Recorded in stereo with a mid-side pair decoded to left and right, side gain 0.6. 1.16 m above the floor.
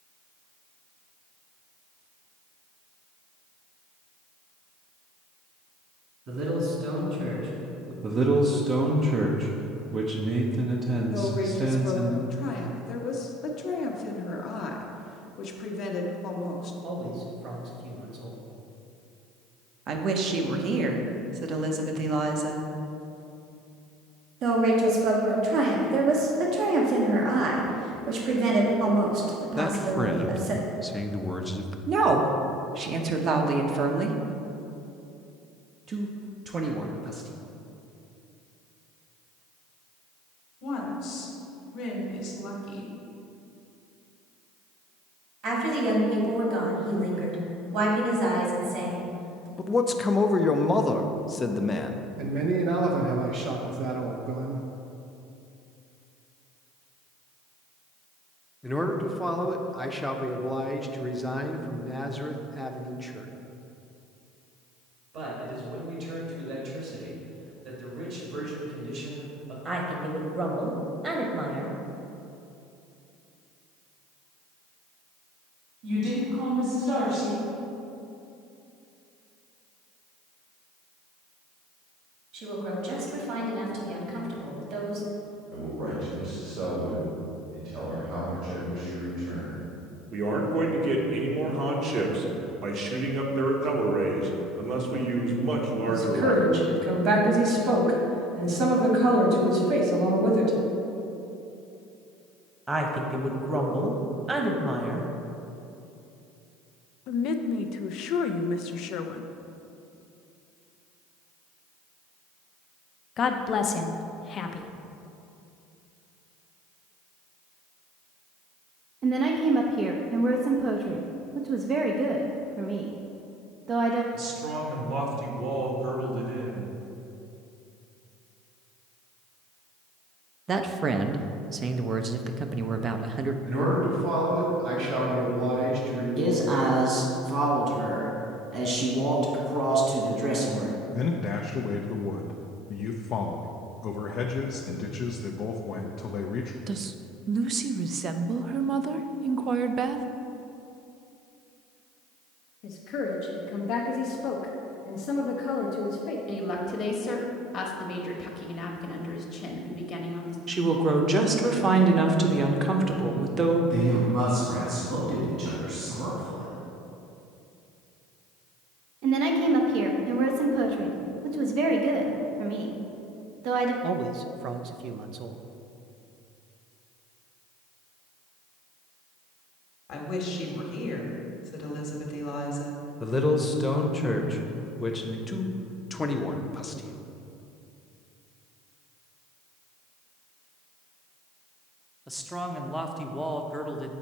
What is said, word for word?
The little stone church, which Nathan attends, Though Rachel stands spoke in. with triumph, there was a triumph in her eye, which prevented almost always from executing my soul. I wish she were here, said Elizabeth Eliza. Though Rachel spoke with triumph, there was a triumph in her eye, which prevented almost the That possibility of sin. Fred, saying the words of No, she answered loudly and firmly. two twenty-one Pastille. Once, Rin is lucky. After the young people were gone, he lingered, wiping his eyes and saying, But what's come over your mother? Said the man. And many an elephant have I shot with that old gun. In order to follow it, I shall be obliged to resign from Nazareth Avenue Church. But it is when we turn to electricity that the rich virgin condition of... I think they would grumble and admire. You didn't call Missus Darcy. She will grow just refined enough to be uncomfortable with those. I will write to Missus Selwood and tell her how much I wish to return. We aren't going to get any more Han ships by shooting up their repellor rays unless we use much larger... His courage had come back as he spoke, and some of the color to his face along with it. I think they would grumble and admire. Permit me to assure you, Mister Sherwin. God bless him, happy. And then I came up here and wrote some poetry, which was very good for me, though I don't... A strong and lofty wall girdled it in. That friend, saying the words as if the company were about a hundred... In order to follow it, I shall be obliged to... His eyes followed her as she walked across to the dressing room. Then it dashed away to the wood, the youth following. Over hedges and ditches they both went till they reached... Does Lucy resemble her mother? Inquired Beth. His courage had come back as he spoke, and some of the color to his face. Any luck today, sir? Asked the major, tucking a napkin under his chin and beginning on his... She will grow just refined enough to be uncomfortable with those... The young muskrats looked at each other sorrowfully. And then I came up here and wrote some poetry, which was very good for me, though I don't... Always frogs a few months old. I wish she were here, said Elizabeth Eliza. The little stone church, which two twenty-one Pastille. A strong and lofty wall girdled it.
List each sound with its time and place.
6.3 s a man speaking: 60° right, 2 m
8.0 s a man speaking: 40° right, 0.7 m
11.1 s a woman speaking: 55° left, 1.0 m
16.8 s a man speaking: 60° right, 1.7 m
19.9 s a woman speaking: 55° right, 0.9 m
24.4 s a woman speaking: 60° right, 1.0 m
29.6 s a man speaking: 5° left, 0.6 m
31.9 s a woman speaking: 45° right, 0.9 m
35.9 s a man speaking: 40° right, 0.7 m
40.6 s a woman speaking: 60° left, 1.4 m
45.4 s a woman speaking: 65° right, 2 m
49.6 s a man speaking: 25° left, 0.5 m
52.2 s a man speaking: 65° right, 0.7 m
58.6 s a man speaking: straight ahead, 0.8 m
65.1 s a man speaking: 65° right, 1.7 m
69.7 s a woman speaking: 35° right, 1.2 m
75.8 s a woman speaking: 65° right, 2 m
82.3 s a woman speaking: 65° right, 2 m
85.5 s a man speaking: 65° right, 1.9 m
90.1 s a man speaking: 55° right, 1.2 m
95.9 s a woman speaking: 60° right, 1.9 m
102.7 s a woman speaking: 20° right, 1.1 m
107.1 s a woman speaking: 65° left, 0.5 m
113.2 s a woman speaking: 45° left, 0.7 m
119.0 s a woman speaking: 40° right, 0.6 m
124.1 s a man speaking: 65° right, 1.6 m
130.5 s a man speaking: 35° right, 0.6 m
133.4 s a man speaking: 65° right, 2 m
136.2 s a man speaking: 45° right, 1.6 m
140.9 s a man speaking: 50° left, 0.6 m
146.7 s a woman speaking: 45° right, 0.5 m
152.6 s a woman speaking: 65° left, 0.9 m
156.3 s a woman speaking: 40° left, 1.2 m
160.5 s a woman speaking: 30° right, 1.0 m
163.7 s a woman speaking: 55° right, 1.8 m
169.0 s a woman speaking: 70° right, 0.9 m
173.8 s a man speaking: 60° right, 0.5 m
179.9 s a woman speaking: 60° left, 1.4 m
183.0 s a man speaking: 15° left, 1.0 m
185.3 s a man speaking: 20° left, 0.8 m
192.1 s a man speaking: straight ahead, 0.8 m